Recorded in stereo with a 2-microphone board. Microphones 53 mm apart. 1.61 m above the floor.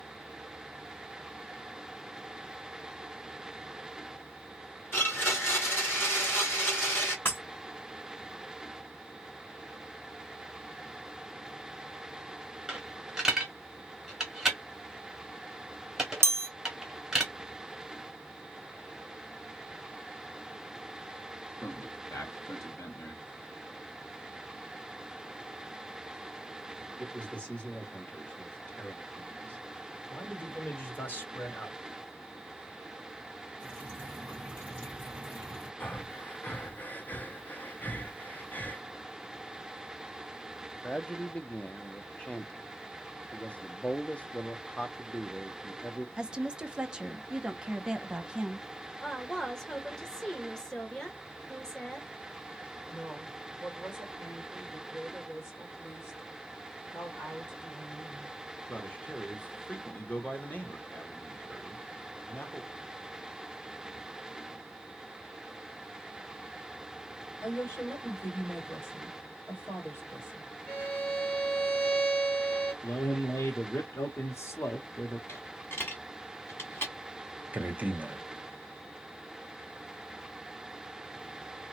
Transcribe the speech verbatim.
It was the seasonal hunters with terrible comments. Why did the image thus spread out? Tragedy began with Champion, who was the boldest little cock-a-doodle in every... As to Mister Fletcher, you don't care a bit about him. I was hoping to see you, Sylvia, he said. No, what was a painting the greater risk at least fell out in the name. Scottish Terriers frequently go by the name of Cabin and Curry, and Apple. Alyosha, let me give you my blessing, a father's blessing. William laid a ripped open slope with a cretina.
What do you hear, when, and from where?
4.9 s a blender: 40° left (ahead or behind), 2.5 m
7.2 s breaking glass: 45° left (ahead or behind), 2 m
12.7 s a dropped coin: 5° right (ahead or behind), 1.6 m
16.2 s a chime: 50° right (ahead or behind), 0.8 m
21.6 s a man speaking: 65° left (ahead or behind), 1.8 m
27.0 s a man speaking: 25° left (ahead or behind), 1.5 m
30.1 s a man speaking: 35° left (ahead or behind), 1.7 m
33.6 s dripping: 30° left (ahead or behind), 2 m
35.8 s breathing: 35° left (ahead or behind), 0.5 m
40.8 s a man speaking: 20° left (ahead or behind), 0.5 m
46.2 s a woman speaking: 15° right (ahead or behind), 0.5 m
49.0 s a woman speaking: 10° left (ahead or behind), 1.1 m
52.9 s a woman speaking: 40° left (ahead or behind), 2.5 m
58.7 s a man speaking: 30° left (ahead or behind), 1.1 m
67.4 s a woman speaking: 40° left (ahead or behind), 2 m
70.7 s a violin: 20° left (ahead or behind), 1.1 m
72.8 s a man speaking: 60° left (ahead or behind), 0.7 m
75.3 s a dropped coin: 50° left (ahead or behind), 1.6 m
77.5 s a man speaking: 30° right (ahead or behind), 0.7 m